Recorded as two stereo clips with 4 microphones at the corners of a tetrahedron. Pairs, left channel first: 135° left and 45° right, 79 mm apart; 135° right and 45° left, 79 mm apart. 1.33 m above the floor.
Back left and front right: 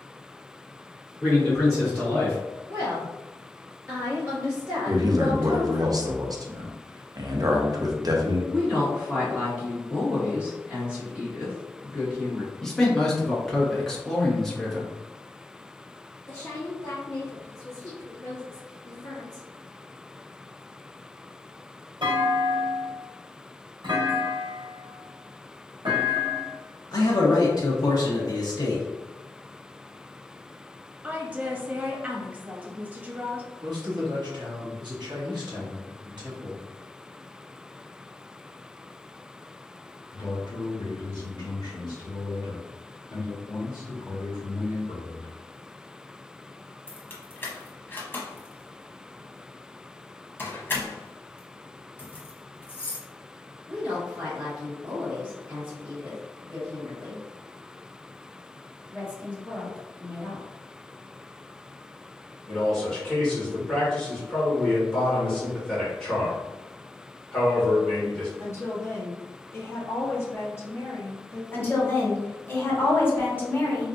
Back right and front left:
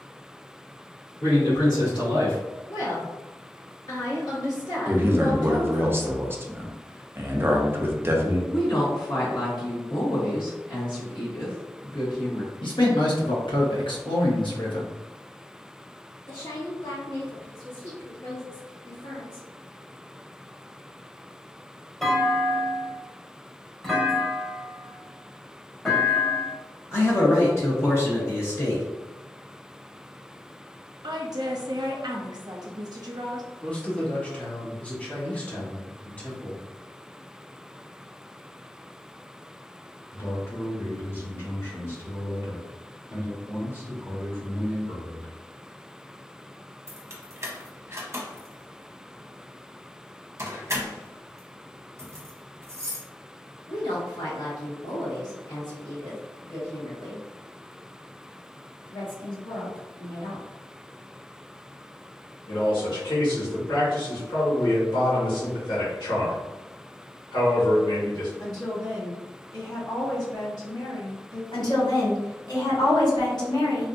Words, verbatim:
Bringing the princess to life. Well, I understand. If you learned whatever else there was to know, and armed with definite... We don't fight like you boys, answered Edith, good-humored. You spent most of October exploring this river. The shiny black maple was heaped with roses and ferns. I have a right to a portion of the estate. I dare say I am excited, Mister Gerard. Most of the Dutch town is a Chinese town and temple. Doctor obeyed his injunctions to the letter, and at once departed from the neighborhood. We don't fight like you boys, answered Edith, good-humoredly. Redskins broke and made off. In all such cases, the practice is probably at bottom a sympathetic charm. However, it may be dis- Until then, it had always been to marry. Until then, it had always been to marry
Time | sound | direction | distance
1.2 | a man speaking | 135° right | 1.3 m
2.7 | a woman speaking | 105° right | 1.8 m
4.9 | a man speaking | 15° right | 0.6 m
8.5 | a woman speaking | 120° right | 1.9 m
12.6 | a man speaking | 140° right | 1.1 m
16.3 | a woman speaking | 160° right | 1.2 m
22.0 | a clunk | 50° right | 1.0 m
26.9 | a man speaking | 170° left | 0.7 m
31.0 | a woman speaking | 20° left | 0.7 m
33.6 | a man speaking | 65° right | 1.2 m
40.1 | a man speaking | 175° left | 1.2 m
46.9 | keys jangling | 85° left | 0.7 m
53.7 | a woman speaking | 115° right | 1.9 m
58.9 | a woman speaking | 120° right | 1.6 m
62.5 | a man speaking | 145° right | 1.9 m
68.4 | a woman speaking | 165° right | 1.6 m
71.5 | a woman speaking | 155° right | 1.9 m